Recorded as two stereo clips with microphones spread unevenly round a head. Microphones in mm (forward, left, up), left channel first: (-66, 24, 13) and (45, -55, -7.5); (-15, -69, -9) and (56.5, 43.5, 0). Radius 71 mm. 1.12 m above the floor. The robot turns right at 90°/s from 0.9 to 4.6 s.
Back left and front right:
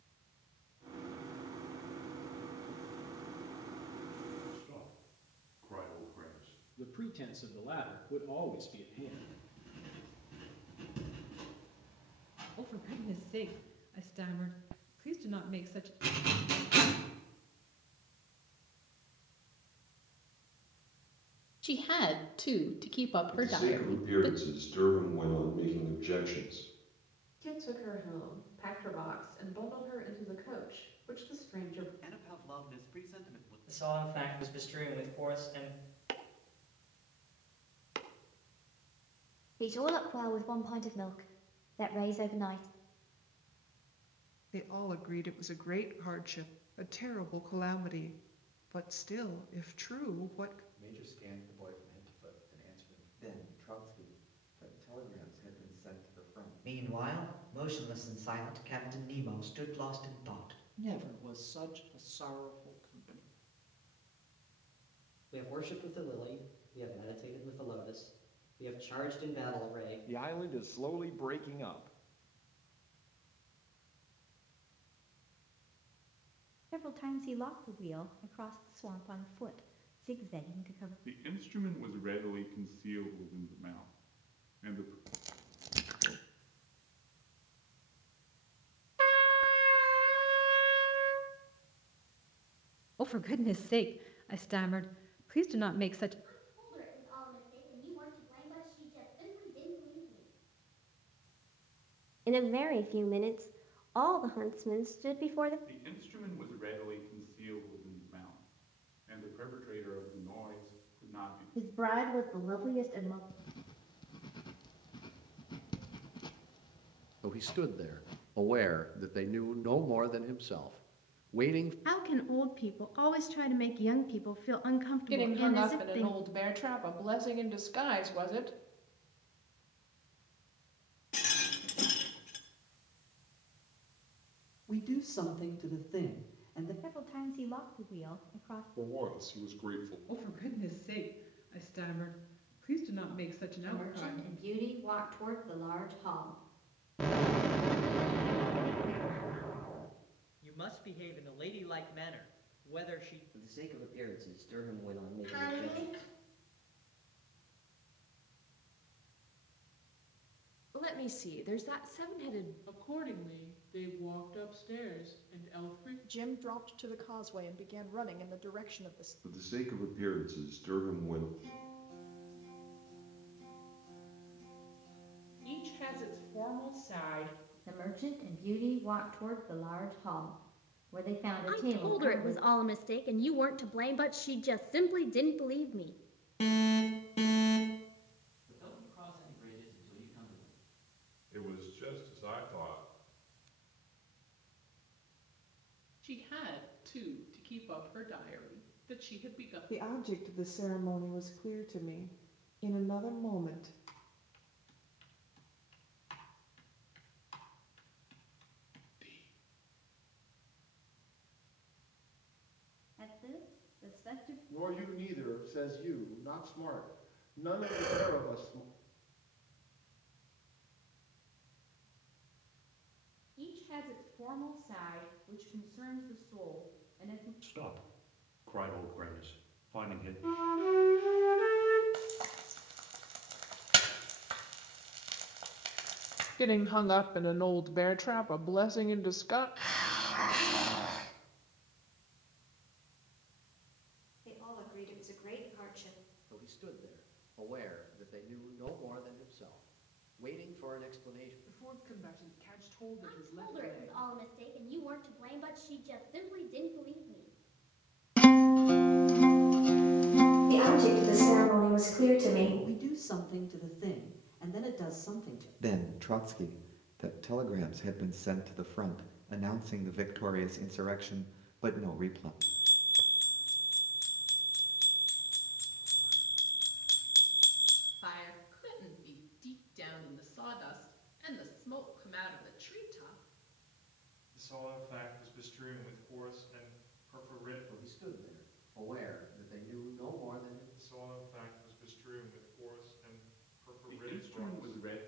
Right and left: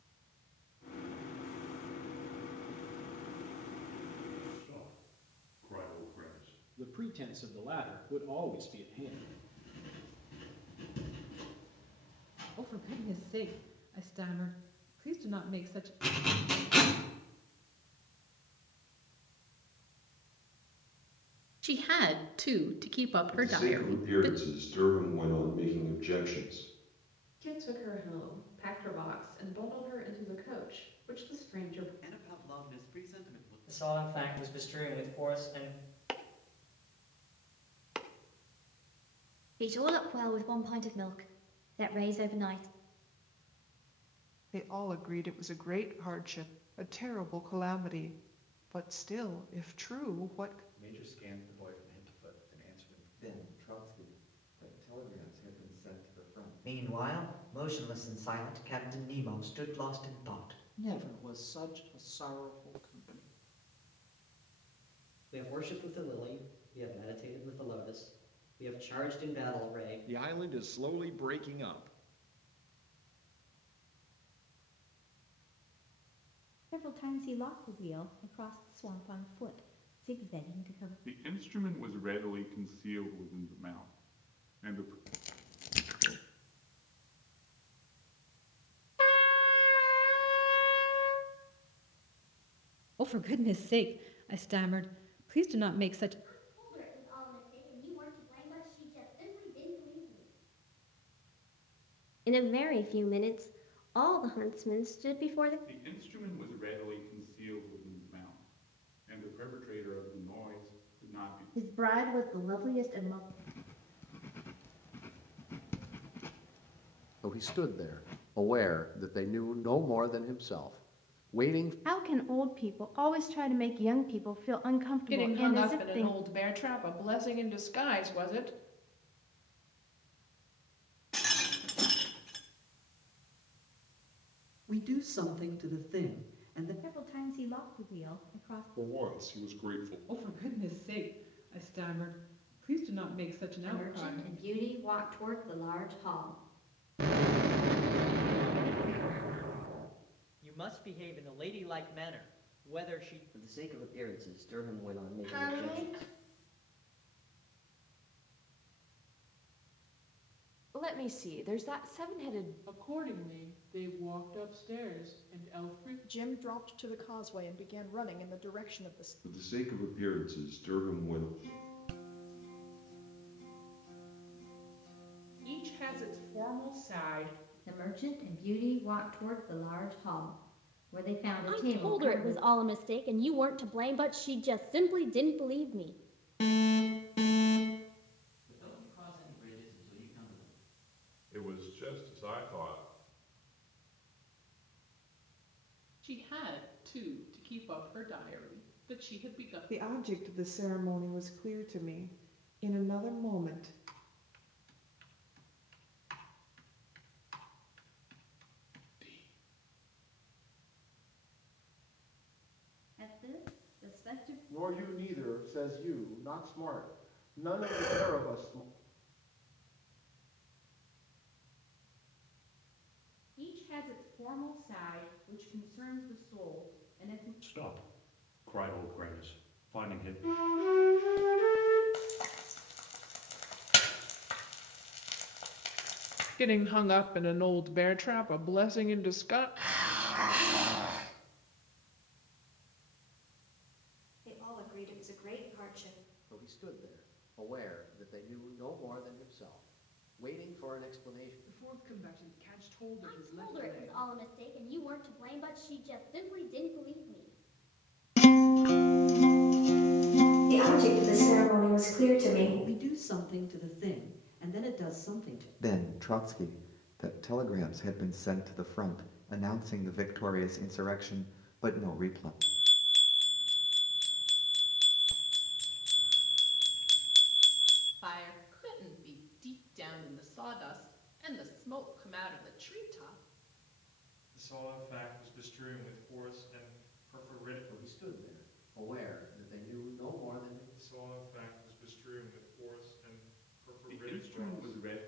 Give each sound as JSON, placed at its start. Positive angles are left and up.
{"t": 4.5, "sound": "a man speaking", "azimuth_deg": -120, "distance_m": 7.0}
{"t": 6.8, "sound": "a man speaking", "azimuth_deg": 120, "distance_m": 1.6}
{"t": 9.0, "sound": "writing", "azimuth_deg": -120, "distance_m": 8.0}
{"t": 12.6, "sound": "a woman speaking", "azimuth_deg": -5, "distance_m": 1.3}
{"t": 16.0, "sound": "a zipper", "azimuth_deg": -35, "distance_m": 3.5}
{"t": 21.6, "sound": "a woman speaking", "azimuth_deg": 85, "distance_m": 0.9}
{"t": 23.3, "sound": "a man speaking", "azimuth_deg": -160, "distance_m": 4.5}
{"t": 27.4, "sound": "a woman speaking", "azimuth_deg": -150, "distance_m": 3.5}
{"t": 32.0, "sound": "a man speaking", "azimuth_deg": -135, "distance_m": 2.5}
{"t": 33.7, "sound": "a man speaking", "azimuth_deg": -65, "distance_m": 5.5}
{"t": 36.1, "sound": "chopping", "azimuth_deg": -25, "distance_m": 0.8}
{"t": 39.6, "sound": "a woman speaking", "azimuth_deg": 70, "distance_m": 1.1}
{"t": 44.5, "sound": "a woman speaking", "azimuth_deg": 150, "distance_m": 0.8}
{"t": 50.8, "sound": "a man speaking", "azimuth_deg": -95, "distance_m": 4.5}
{"t": 53.2, "sound": "a man speaking", "azimuth_deg": -130, "distance_m": 6.5}
{"t": 56.6, "sound": "a man speaking", "azimuth_deg": -55, "distance_m": 5.0}
{"t": 60.8, "sound": "a woman speaking", "azimuth_deg": -65, "distance_m": 2.0}
{"t": 65.3, "sound": "a man speaking", "azimuth_deg": -160, "distance_m": 3.0}
{"t": 70.1, "sound": "a man speaking", "azimuth_deg": 65, "distance_m": 0.8}
{"t": 76.7, "sound": "a woman speaking", "azimuth_deg": -110, "distance_m": 0.8}
{"t": 81.0, "sound": "a man speaking", "azimuth_deg": -30, "distance_m": 1.5}
{"t": 85.1, "sound": "a crack", "azimuth_deg": -105, "distance_m": 0.5}
{"t": 89.0, "sound": "a trumpet", "azimuth_deg": -85, "distance_m": 0.7}
{"t": 93.0, "sound": "a woman speaking", "azimuth_deg": 50, "distance_m": 0.5}
{"t": 96.2, "sound": "a woman speaking", "azimuth_deg": -90, "distance_m": 5.5}
{"t": 102.3, "sound": "a woman speaking", "azimuth_deg": -110, "distance_m": 0.7}
{"t": 105.7, "sound": "a man speaking", "azimuth_deg": -110, "distance_m": 5.0}
{"t": 111.5, "sound": "a woman speaking", "azimuth_deg": 45, "distance_m": 1.7}
{"t": 113.3, "sound": "writing", "azimuth_deg": -175, "distance_m": 0.6}
{"t": 117.2, "sound": "a man speaking", "azimuth_deg": -60, "distance_m": 0.8}
{"t": 121.8, "sound": "a woman speaking", "azimuth_deg": 140, "distance_m": 0.8}
{"t": 125.1, "sound": "a woman speaking", "azimuth_deg": -90, "distance_m": 1.7}
{"t": 131.1, "sound": "a rattle", "azimuth_deg": 145, "distance_m": 0.8}
{"t": 134.7, "sound": "a man speaking", "azimuth_deg": 75, "distance_m": 1.7}
{"t": 136.8, "sound": "a woman speaking", "azimuth_deg": -130, "distance_m": 1.1}
{"t": 138.8, "sound": "a man speaking", "azimuth_deg": 25, "distance_m": 1.7}
{"t": 140.1, "sound": "a woman speaking", "azimuth_deg": 110, "distance_m": 1.8}
{"t": 143.7, "sound": "a woman speaking", "azimuth_deg": -80, "distance_m": 3.5}
{"t": 147.0, "sound": "an explosion", "azimuth_deg": 60, "distance_m": 1.4}
{"t": 150.4, "sound": "a woman speaking", "azimuth_deg": 145, "distance_m": 1.0}
{"t": 153.3, "sound": "a man speaking", "azimuth_deg": -25, "distance_m": 1.8}
{"t": 155.2, "sound": "a child speaking", "azimuth_deg": 140, "distance_m": 3.0}
{"t": 160.7, "sound": "a woman speaking", "azimuth_deg": 145, "distance_m": 0.9}
{"t": 162.7, "sound": "a woman speaking", "azimuth_deg": 125, "distance_m": 2.0}
{"t": 166.0, "sound": "a woman speaking", "azimuth_deg": -80, "distance_m": 1.1}
{"t": 169.2, "sound": "a man speaking", "azimuth_deg": -105, "distance_m": 1.5}
{"t": 171.4, "sound": "a guitar", "azimuth_deg": -90, "distance_m": 8.0}
{"t": 175.4, "sound": "a woman speaking", "azimuth_deg": 95, "distance_m": 1.9}
{"t": 177.7, "sound": "a woman speaking", "azimuth_deg": -110, "distance_m": 1.3}
{"t": 181.5, "sound": "a woman speaking", "azimuth_deg": 115, "distance_m": 0.6}
{"t": 186.4, "sound": "an alarm", "azimuth_deg": -170, "distance_m": 1.9}
{"t": 188.5, "sound": "a man speaking", "azimuth_deg": -105, "distance_m": 7.5}
{"t": 191.3, "sound": "a man speaking", "azimuth_deg": -25, "distance_m": 3.5}
{"t": 196.0, "sound": "a woman speaking", "azimuth_deg": 5, "distance_m": 1.5}
{"t": 199.7, "sound": "a woman speaking", "azimuth_deg": 80, "distance_m": 0.8}
{"t": 203.9, "sound": "typing on a keyboard", "azimuth_deg": 90, "distance_m": 1.6}
{"t": 209.0, "sound": "whispering", "azimuth_deg": -175, "distance_m": 1.1}
{"t": 213.0, "sound": "a woman speaking", "azimuth_deg": 40, "distance_m": 2.0}
{"t": 214.5, "sound": "a man speaking", "azimuth_deg": 165, "distance_m": 2.5}
{"t": 217.6, "sound": "breathing", "azimuth_deg": -50, "distance_m": 4.5}
{"t": 223.4, "sound": "a woman speaking", "azimuth_deg": -90, "distance_m": 1.9}
{"t": 227.4, "sound": "a man speaking", "azimuth_deg": -80, "distance_m": 2.5}
{"t": 230.2, "sound": "a flute", "azimuth_deg": -140, "distance_m": 3.0}
{"t": 231.9, "sound": "frying", "azimuth_deg": -85, "distance_m": 1.5}
{"t": 236.4, "sound": "a woman speaking", "azimuth_deg": -150, "distance_m": 0.6}
{"t": 239.6, "sound": "a hiss", "azimuth_deg": 100, "distance_m": 1.0}
{"t": 244.2, "sound": "a woman speaking", "azimuth_deg": -170, "distance_m": 4.0}
{"t": 246.3, "sound": "a man speaking", "azimuth_deg": -65, "distance_m": 1.8}
{"t": 251.5, "sound": "a woman speaking", "azimuth_deg": -145, "distance_m": 2.5}
{"t": 253.0, "sound": "a woman speaking", "azimuth_deg": -75, "distance_m": 2.5}
{"t": 258.2, "sound": "a guitar", "azimuth_deg": -150, "distance_m": 0.6}
{"t": 260.5, "sound": "a woman speaking", "azimuth_deg": -95, "distance_m": 7.0}
{"t": 262.6, "sound": "a man speaking", "azimuth_deg": -150, "distance_m": 2.5}
{"t": 265.6, "sound": "a man speaking", "azimuth_deg": -65, "distance_m": 1.4}
{"t": 272.4, "sound": "a bell", "azimuth_deg": 140, "distance_m": 0.5}
{"t": 278.0, "sound": "a woman speaking", "azimuth_deg": 145, "distance_m": 2.5}
{"t": 284.3, "sound": "a man speaking", "azimuth_deg": -90, "distance_m": 7.5}
{"t": 287.7, "sound": "a man speaking", "azimuth_deg": -95, "distance_m": 8.0}
{"t": 290.7, "sound": "a man speaking", "azimuth_deg": -120, "distance_m": 7.5}
{"t": 293.9, "sound": "a man speaking", "azimuth_deg": -155, "distance_m": 3.5}